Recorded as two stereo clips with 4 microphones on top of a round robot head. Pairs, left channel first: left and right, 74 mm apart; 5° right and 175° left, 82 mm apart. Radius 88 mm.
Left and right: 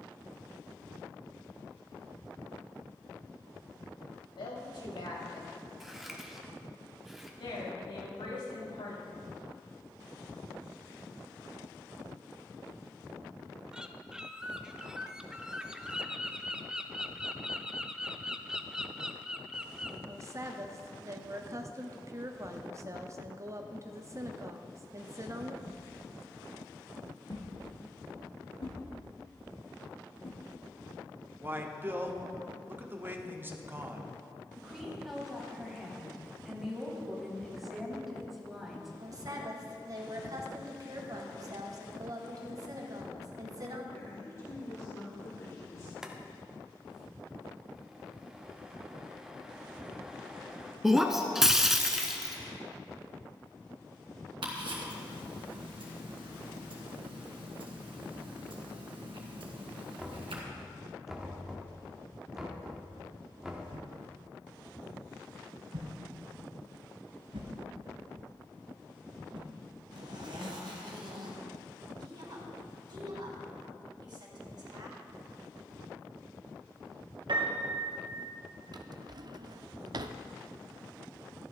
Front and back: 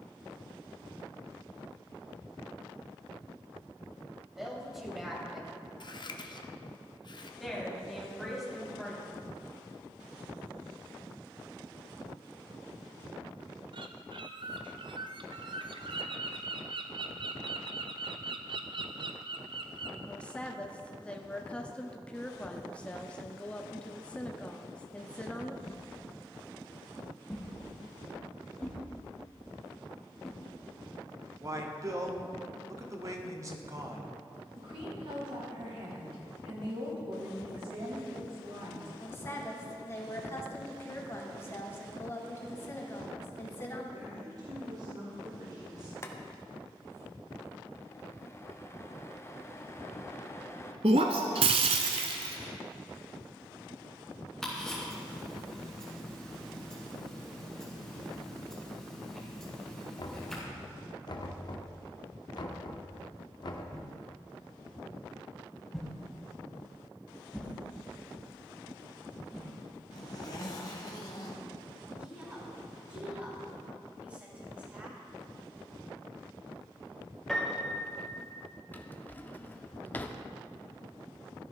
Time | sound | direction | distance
4.4 | a woman speaking | 90° left | 4 m
5.8 | scissors | 5° right | 1.1 m
7.4 | a woman speaking | 85° left | 5 m
13.7 | a bird | 170° right | 0.9 m
20.1 | a woman speaking | 75° right | 0.8 m
25.6 | a whoosh | 75° left | 4.5 m
31.4 | a man speaking | 145° right | 1.8 m
34.5 | a woman speaking | 175° right | 4.5 m
39.0 | a woman speaking | 60° right | 2 m
43.9 | a woman speaking | 140° left | 2 m
46.0 | boiling | 15° right | 1.4 m
50.8 | breaking glass | 175° right | 0.8 m
54.4 | ticking | 90° right | 3 m
60.0 | knocking | 5° right | 1.4 m
63.7 | a whoosh | 90° right | 2 m
69.9 | a zipper | 55° right | 1.7 m
72.0 | a woman speaking | 115° right | 4 m
77.3 | a piano | 90° right | 2.5 m
78.7 | a drawer | 70° right | 0.7 m